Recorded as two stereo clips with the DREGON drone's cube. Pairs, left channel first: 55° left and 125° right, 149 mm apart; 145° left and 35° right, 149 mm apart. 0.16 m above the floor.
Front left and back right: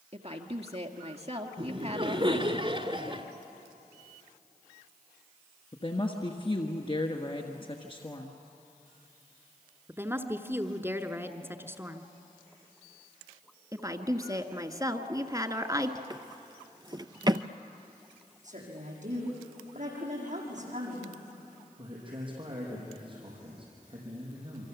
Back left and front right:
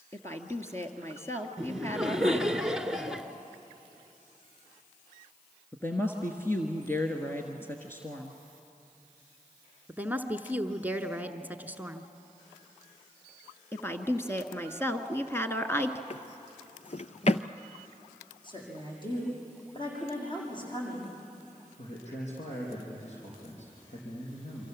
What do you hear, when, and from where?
0.1 s a woman speaking: 150° right, 1.6 m
1.6 s laughter: 120° right, 1.4 m
5.7 s a woman speaking: 80° left, 1.3 m
9.9 s a woman speaking: 85° right, 1.0 m
13.7 s a woman speaking: 160° right, 1.2 m
16.1 s a drawer: straight behind, 0.6 m
18.4 s a woman speaking: 155° right, 6.5 m
21.8 s a man speaking: 175° right, 5 m